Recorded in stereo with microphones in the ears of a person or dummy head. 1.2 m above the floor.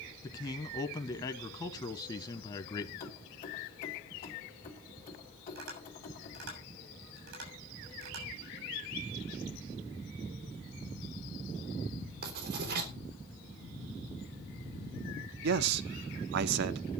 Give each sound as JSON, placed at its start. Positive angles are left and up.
{"t": 0.2, "sound": "a man speaking", "side_deg": 20, "distance_m": 0.8}
{"t": 3.0, "sound": "keys jangling", "side_deg": 45, "distance_m": 3.0}
{"t": 5.5, "sound": "tapping", "side_deg": -70, "distance_m": 6.0}
{"t": 12.2, "sound": "writing", "side_deg": -55, "distance_m": 3.5}
{"t": 15.4, "sound": "a man speaking", "side_deg": -65, "distance_m": 0.7}